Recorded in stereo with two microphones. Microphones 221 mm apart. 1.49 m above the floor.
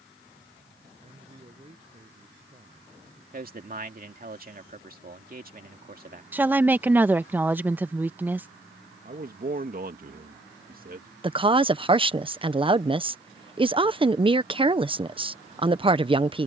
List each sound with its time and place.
1.0 s a man speaking: 30° right (ahead or behind)
3.3 s a man speaking: 40° right (ahead or behind)
6.3 s a woman speaking: 10° right (ahead or behind)
9.1 s a man speaking: 40° right (ahead or behind)
11.2 s a woman speaking: 25° right (ahead or behind)